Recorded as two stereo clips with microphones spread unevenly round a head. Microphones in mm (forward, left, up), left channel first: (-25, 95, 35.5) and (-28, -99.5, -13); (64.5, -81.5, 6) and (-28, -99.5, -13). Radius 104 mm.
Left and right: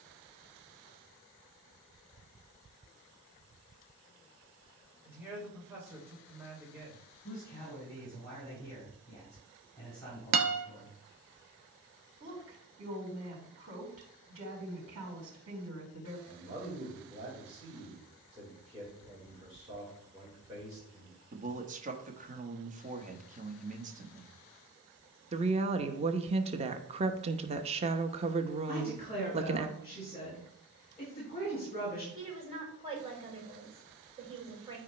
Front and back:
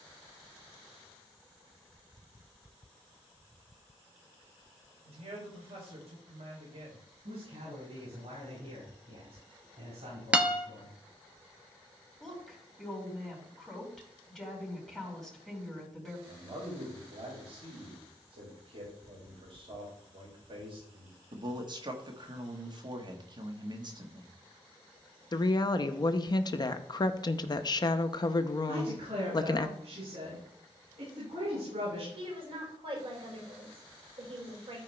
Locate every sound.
5.0 s a man speaking: 170° right, 3 m
7.2 s a man speaking: 160° left, 5.5 m
10.3 s a guitar: 90° right, 2.5 m
12.2 s a woman speaking: 75° right, 5.5 m
16.3 s a man speaking: 170° right, 4.5 m
21.3 s a man speaking: 135° right, 1.5 m
25.3 s a woman speaking: 35° right, 0.8 m
28.7 s a woman speaking: 155° left, 5.5 m
32.1 s a woman speaking: 150° right, 4.5 m